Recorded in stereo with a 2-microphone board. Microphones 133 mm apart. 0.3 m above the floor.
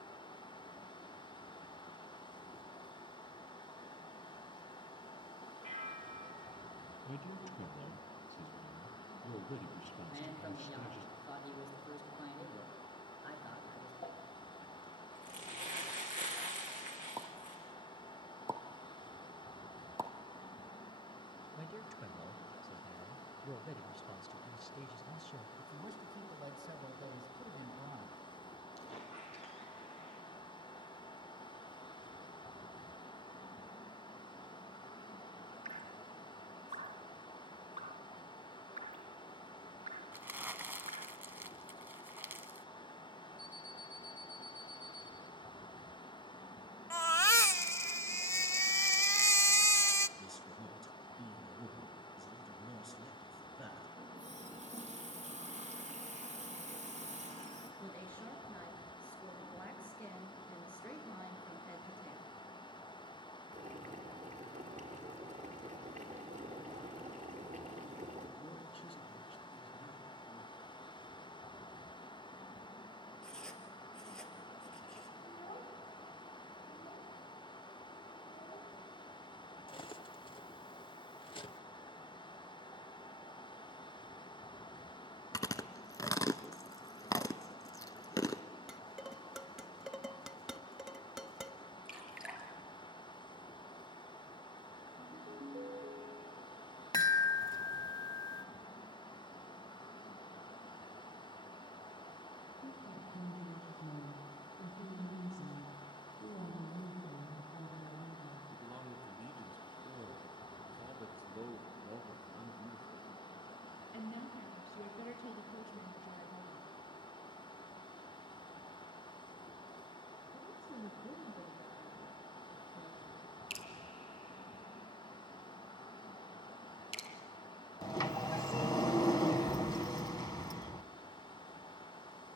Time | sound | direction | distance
5.6 | a bell | 65° right (ahead or behind) | 2.5 m
7.0 | a man speaking | 70° left (ahead or behind) | 2.5 m
10.1 | a man speaking | 30° left (ahead or behind) | 5 m
14.0 | crumpling | 85° left | 8 m
17.2 | a pop | 25° right (ahead or behind) | 2 m
21.6 | a man speaking | 5° left (ahead or behind) | 0.9 m
25.6 | a man speaking | 35° right (ahead or behind) | 1.8 m
28.8 | a squeak | 55° left (ahead or behind) | 6.5 m
35.6 | dripping | 65° right (ahead or behind) | 0.7 m
40.1 | crumpling | 15° right (ahead or behind) | 1.2 m
43.4 | an alarm clock | 75° left (ahead or behind) | 2 m
46.9 | a baby crying | 20° left (ahead or behind) | 0.7 m
50.2 | a man speaking | 5° left (ahead or behind) | 5 m
54.0 | a running tap | 60° right (ahead or behind) | 6.5 m
57.8 | a woman speaking | 10° left (ahead or behind) | 5.5 m
63.5 | boiling | 70° right (ahead or behind) | 4.5 m
68.4 | a man speaking | 50° left (ahead or behind) | 2.5 m
73.2 | writing | 5° left (ahead or behind) | 3 m
75.2 | a child speaking | 80° left | 10 m
79.7 | cutlery clinking | 40° left (ahead or behind) | 0.9 m
85.3 | chewing | 30° left (ahead or behind) | 0.8 m
88.7 | dishes clattering | 5° right (ahead or behind) | 1.2 m
91.8 | dripping | 5° right (ahead or behind) | 4 m
95.0 | a ringtone | 65° right (ahead or behind) | 5 m
96.9 | a chime | 30° left (ahead or behind) | 1.2 m
102.6 | a woman speaking | 70° left (ahead or behind) | 7.5 m
108.5 | a man speaking | 10° right (ahead or behind) | 3 m
113.9 | a woman speaking | 70° left (ahead or behind) | 5 m
120.3 | a woman speaking | 25° left (ahead or behind) | 4 m
123.5 | dripping | 55° left (ahead or behind) | 3.5 m
127.8 | a sliding door | 30° left (ahead or behind) | 0.9 m